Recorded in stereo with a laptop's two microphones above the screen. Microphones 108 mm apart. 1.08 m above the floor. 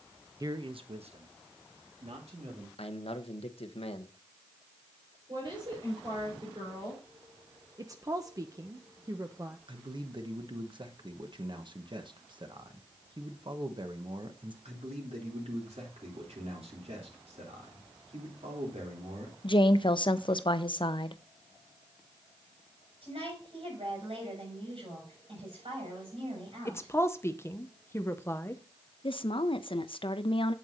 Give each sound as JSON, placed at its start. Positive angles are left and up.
{"t": 0.4, "sound": "a man speaking", "side_deg": -35, "distance_m": 0.7}
{"t": 2.8, "sound": "a man speaking", "side_deg": 65, "distance_m": 1.0}
{"t": 5.3, "sound": "a woman speaking", "side_deg": -50, "distance_m": 4.5}
{"t": 7.8, "sound": "a woman speaking", "side_deg": -35, "distance_m": 0.7}
{"t": 9.7, "sound": "a man speaking", "side_deg": -45, "distance_m": 1.1}
{"t": 14.7, "sound": "a man speaking", "side_deg": -80, "distance_m": 3.0}
{"t": 19.4, "sound": "a woman speaking", "side_deg": 50, "distance_m": 0.7}
{"t": 23.0, "sound": "a woman speaking", "side_deg": -60, "distance_m": 6.5}
{"t": 26.6, "sound": "a woman speaking", "side_deg": 25, "distance_m": 0.6}
{"t": 29.0, "sound": "a woman speaking", "side_deg": 55, "distance_m": 0.5}